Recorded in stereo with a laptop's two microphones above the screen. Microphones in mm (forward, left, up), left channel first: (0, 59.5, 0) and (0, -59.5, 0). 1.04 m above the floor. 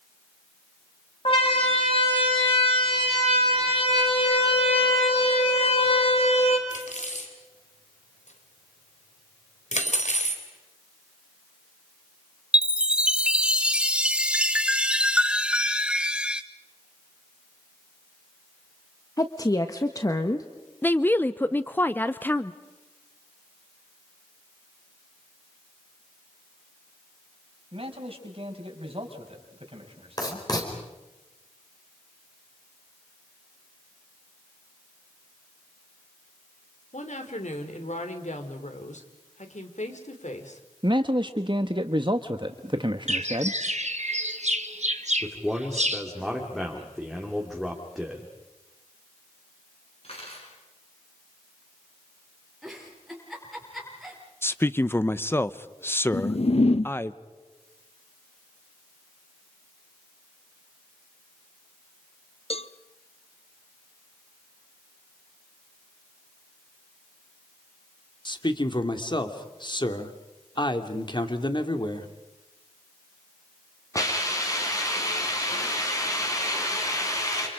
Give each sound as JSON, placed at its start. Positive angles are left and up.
{"t": 1.2, "sound": "a siren", "side_deg": 50, "distance_m": 6.5}
{"t": 6.7, "sound": "cutlery clinking", "side_deg": 80, "distance_m": 3.0}
{"t": 12.5, "sound": "a chime", "side_deg": -10, "distance_m": 0.9}
{"t": 19.2, "sound": "a woman speaking", "side_deg": 30, "distance_m": 1.4}
{"t": 20.8, "sound": "a woman speaking", "side_deg": 15, "distance_m": 0.7}
{"t": 27.7, "sound": "a man speaking", "side_deg": -50, "distance_m": 5.5}
{"t": 30.2, "sound": "writing", "side_deg": 35, "distance_m": 4.5}
{"t": 36.9, "sound": "a woman speaking", "side_deg": 80, "distance_m": 3.5}
{"t": 40.8, "sound": "a man speaking", "side_deg": -40, "distance_m": 1.1}
{"t": 43.1, "sound": "a bird", "side_deg": -70, "distance_m": 1.6}
{"t": 45.2, "sound": "a man speaking", "side_deg": 0, "distance_m": 2.5}
{"t": 50.0, "sound": "cutlery clinking", "side_deg": 55, "distance_m": 6.5}
{"t": 52.6, "sound": "a giggle", "side_deg": 0, "distance_m": 8.0}
{"t": 54.4, "sound": "a man speaking", "side_deg": 20, "distance_m": 0.9}
{"t": 56.1, "sound": "a whoosh", "side_deg": 60, "distance_m": 0.6}
{"t": 62.5, "sound": "a cowbell", "side_deg": 55, "distance_m": 0.8}
{"t": 68.2, "sound": "a man speaking", "side_deg": 40, "distance_m": 2.5}
{"t": 74.0, "sound": "a hiss", "side_deg": 30, "distance_m": 3.0}